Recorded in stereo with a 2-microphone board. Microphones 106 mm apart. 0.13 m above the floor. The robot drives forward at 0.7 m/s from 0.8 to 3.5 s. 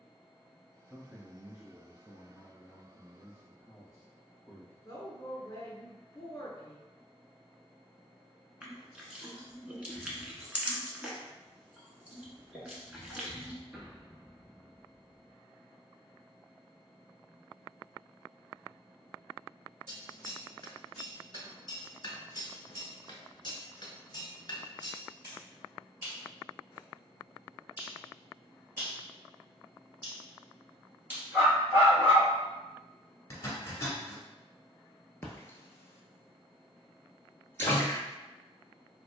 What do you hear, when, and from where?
0.9 s a man speaking: 5° right (ahead or behind), 1.1 m; by 4.7 s centre (ahead or behind), 2.5 m
4.8 s a woman speaking: 30° left (ahead or behind), 1.3 m
8.6 s crushing: 10° right (ahead or behind), 0.9 m
13.7 s an explosion: 5° right (ahead or behind), 1.1 m
19.9 s scissors: 45° left (ahead or behind), 0.8 m
25.2 s a finger snap: 25° right (ahead or behind), 1.8 m
31.3 s a dog barking: 20° right (ahead or behind), 1.9 m
33.3 s a zipper: 30° left (ahead or behind), 1.4 m
35.2 s a splash: 25° left (ahead or behind), 0.8 m